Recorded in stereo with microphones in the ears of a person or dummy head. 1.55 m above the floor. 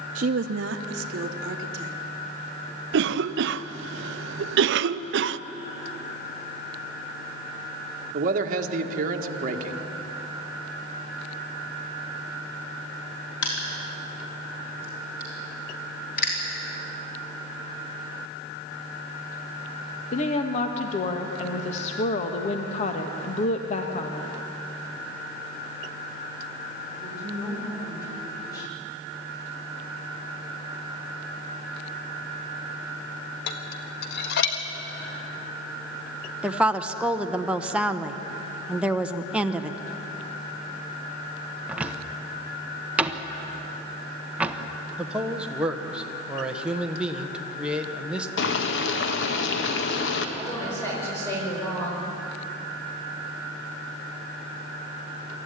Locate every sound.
0.1 s a woman speaking: 40° right (ahead or behind), 0.7 m; by 2.0 s 50° right (ahead or behind), 2.5 m
2.9 s a cough: 75° right (ahead or behind), 0.6 m
8.1 s a man speaking: 50° right (ahead or behind), 1.7 m
13.4 s crushing: 55° left (ahead or behind), 3.5 m
20.1 s a woman speaking: 45° left (ahead or behind), 1.5 m
26.9 s a woman speaking: 25° left (ahead or behind), 6.5 m
33.5 s dishes clattering: 65° left (ahead or behind), 1.4 m
36.4 s a woman speaking: 5° right (ahead or behind), 0.9 m
41.7 s a cupboard door: 5° right (ahead or behind), 1.0 m
45.0 s a man speaking: 5° right (ahead or behind), 1.4 m
48.4 s boiling: 85° left, 1.8 m
50.4 s a woman speaking: 20° left (ahead or behind), 5 m